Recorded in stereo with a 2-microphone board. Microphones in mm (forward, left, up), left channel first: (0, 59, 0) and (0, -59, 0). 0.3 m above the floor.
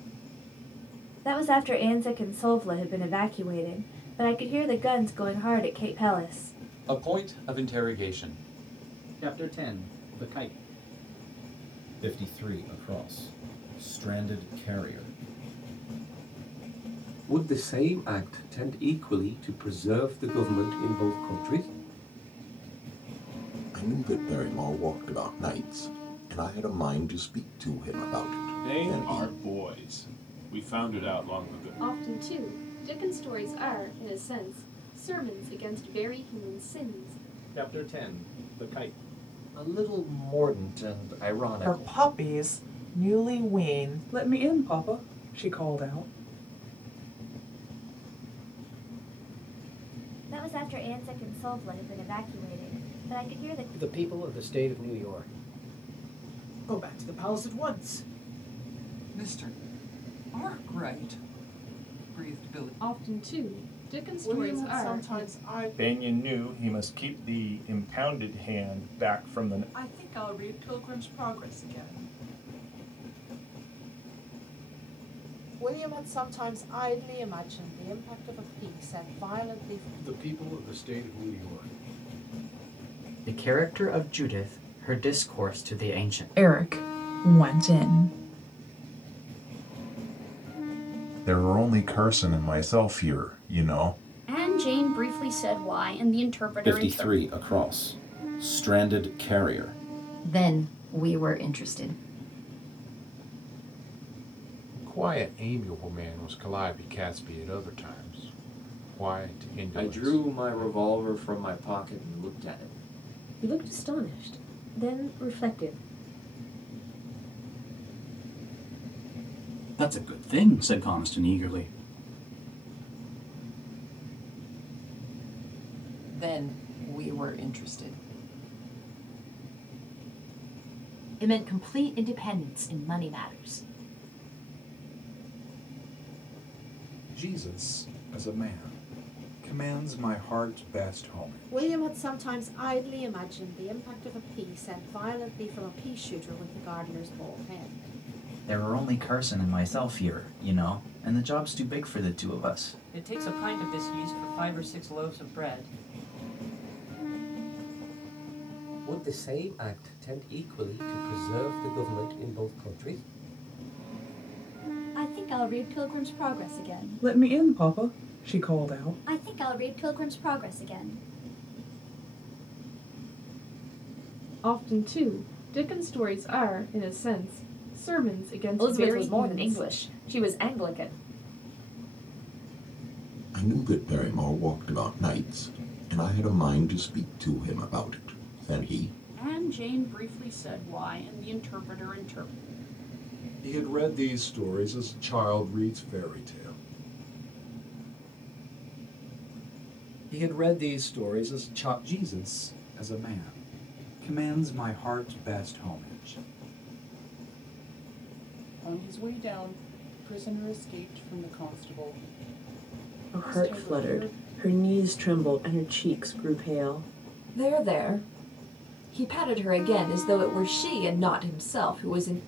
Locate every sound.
1.2 s a woman speaking: 20° left (ahead or behind), 1.3 m
6.9 s a man speaking: 35° right (ahead or behind), 1.3 m
9.2 s a man speaking: 30° right (ahead or behind), 1.7 m
12.0 s a man speaking: 35° right (ahead or behind), 1.9 m
17.3 s a man speaking: 25° left (ahead or behind), 1.8 m
23.7 s a man speaking: 35° left (ahead or behind), 1.3 m
28.6 s a man speaking: 55° left (ahead or behind), 1.9 m
31.8 s a woman speaking: 50° left (ahead or behind), 2 m
37.5 s a man speaking: 40° left (ahead or behind), 1.4 m
39.6 s a man speaking: 20° left (ahead or behind), 1.5 m
41.6 s a woman speaking: 10° right (ahead or behind), 1.4 m
44.1 s a woman speaking: 15° left (ahead or behind), 1.1 m
50.3 s a woman speaking: 20° left (ahead or behind), 1.4 m
53.7 s a man speaking: 10° right (ahead or behind), 1.0 m
56.7 s a man speaking: 25° left (ahead or behind), 1.6 m
59.1 s a woman speaking: 15° left (ahead or behind), 2 m
62.8 s a woman speaking: 55° left (ahead or behind), 2.5 m
64.2 s a woman speaking: 25° left (ahead or behind), 1.6 m
65.8 s a man speaking: 30° right (ahead or behind), 1.2 m
69.7 s a woman speaking: 30° left (ahead or behind), 2.5 m
75.6 s a woman speaking: 35° right (ahead or behind), 1.0 m
80.0 s a man speaking: 10° right (ahead or behind), 1.5 m
83.3 s a man speaking: 25° left (ahead or behind), 2.5 m
86.4 s a woman speaking: 5° right (ahead or behind), 0.9 m
91.3 s a man speaking: 25° right (ahead or behind), 1.1 m
94.3 s a woman speaking: centre (ahead or behind), 1.7 m
96.7 s a man speaking: 40° right (ahead or behind), 1.2 m
100.2 s a woman speaking: 10° left (ahead or behind), 1.1 m
104.8 s a man speaking: 10° right (ahead or behind), 1.4 m
109.8 s a man speaking: 40° left (ahead or behind), 1.6 m
113.4 s a woman speaking: 15° left (ahead or behind), 1.4 m
119.8 s a man speaking: 55° left (ahead or behind), 1.9 m
126.1 s a woman speaking: 35° right (ahead or behind), 1.2 m
131.2 s a woman speaking: 10° left (ahead or behind), 1.9 m
137.2 s a man speaking: 25° left (ahead or behind), 1.5 m
141.5 s a woman speaking: centre (ahead or behind), 1.3 m
148.5 s a man speaking: 35° left (ahead or behind), 1.8 m
152.9 s a man speaking: 30° left (ahead or behind), 1.7 m
158.8 s a man speaking: 30° right (ahead or behind), 1.7 m
164.9 s a woman speaking: 55° left (ahead or behind), 1.6 m
167.0 s a woman speaking: 5° left (ahead or behind), 0.9 m
169.1 s a woman speaking: 35° left (ahead or behind), 2 m
174.4 s a woman speaking: 15° left (ahead or behind), 1.2 m
178.6 s a woman speaking: 20° left (ahead or behind), 1.4 m
183.3 s a man speaking: 35° left (ahead or behind), 2.5 m
189.2 s a woman speaking: 15° left (ahead or behind), 1.7 m
193.4 s a man speaking: 25° left (ahead or behind), 2.5 m
200.1 s a man speaking: 20° left (ahead or behind), 1.9 m
201.8 s a man speaking: 30° left (ahead or behind), 2.0 m
208.6 s a woman speaking: 40° left (ahead or behind), 1.2 m
213.1 s a woman speaking: 15° right (ahead or behind), 0.9 m
217.3 s a woman speaking: 50° left (ahead or behind), 2.5 m